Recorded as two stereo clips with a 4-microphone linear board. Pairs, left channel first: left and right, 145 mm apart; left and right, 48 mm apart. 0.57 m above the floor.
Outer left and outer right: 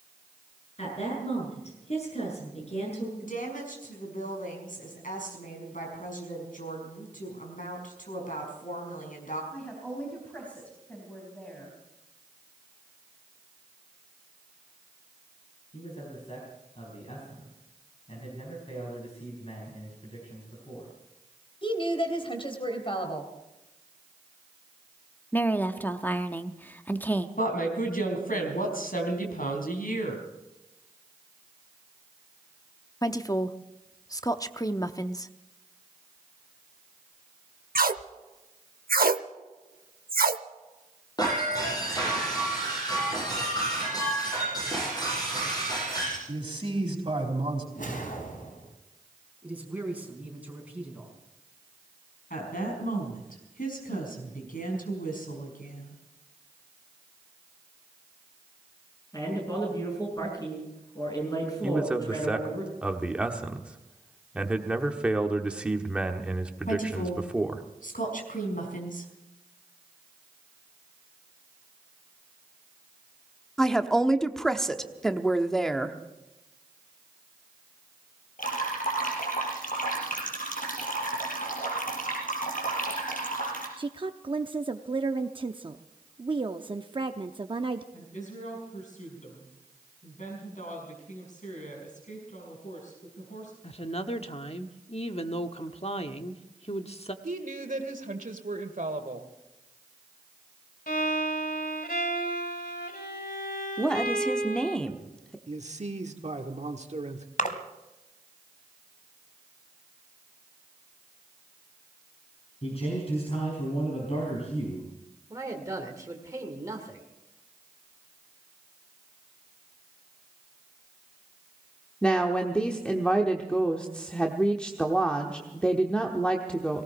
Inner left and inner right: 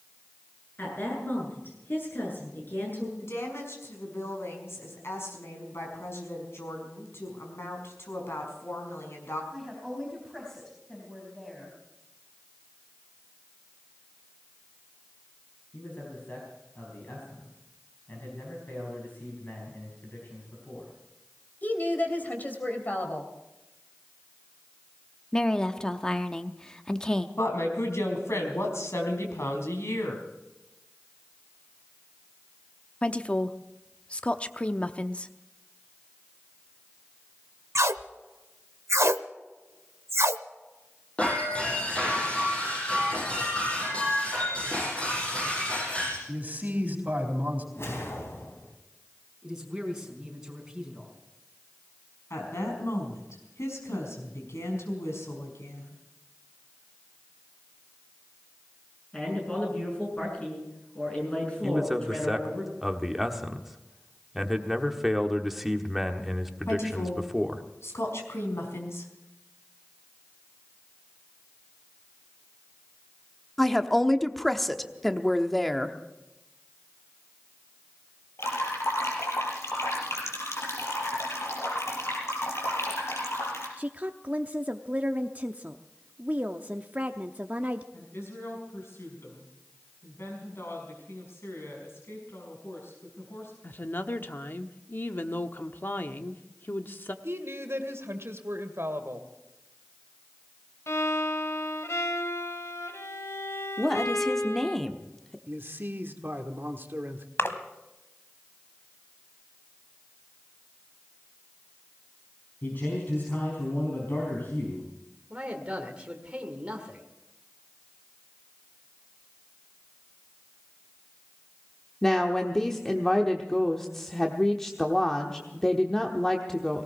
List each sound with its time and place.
0.8 s a woman speaking: 45° left (ahead or behind), 8.5 m
3.2 s a woman speaking: 65° left (ahead or behind), 5.5 m
9.5 s a woman speaking: 10° left (ahead or behind), 4 m
15.7 s a man speaking: 45° left (ahead or behind), 5 m
21.6 s a woman speaking: 35° left (ahead or behind), 3.5 m
25.3 s a woman speaking: 15° left (ahead or behind), 0.9 m
27.4 s a woman speaking: 75° left (ahead or behind), 4 m
33.0 s a woman speaking: 25° left (ahead or behind), 0.7 m
37.8 s tape being pulled: 85° right, 0.6 m
41.2 s breaking glass: 25° left (ahead or behind), 9.5 m
46.3 s a man speaking: 35° right (ahead or behind), 4 m
47.7 s a whoosh: 65° left (ahead or behind), 4 m
49.4 s a man speaking: 10° right (ahead or behind), 4.5 m
52.3 s a woman speaking: 70° left (ahead or behind), 5 m
59.1 s a man speaking: 25° left (ahead or behind), 8 m
61.6 s a man speaking: 5° right (ahead or behind), 1.4 m
66.7 s a woman speaking: 70° left (ahead or behind), 4.5 m
73.6 s a woman speaking: 5° left (ahead or behind), 0.9 m
78.4 s dripping: 70° left (ahead or behind), 5 m
83.8 s a woman speaking: 35° right (ahead or behind), 0.6 m
87.9 s a woman speaking: 60° left (ahead or behind), 6 m
93.6 s a woman speaking: 45° left (ahead or behind), 1.0 m
97.2 s a woman speaking: 65° right (ahead or behind), 2 m
100.9 s a violin: 85° left, 1.4 m
103.8 s a woman speaking: 5° left (ahead or behind), 1.0 m
105.5 s a man speaking: 50° right (ahead or behind), 1.4 m
107.4 s a splash: 60° left (ahead or behind), 1.2 m
112.6 s a man speaking: 45° left (ahead or behind), 4.5 m
115.3 s a man speaking: 20° right (ahead or behind), 2.0 m
122.0 s a woman speaking: 5° left (ahead or behind), 1.0 m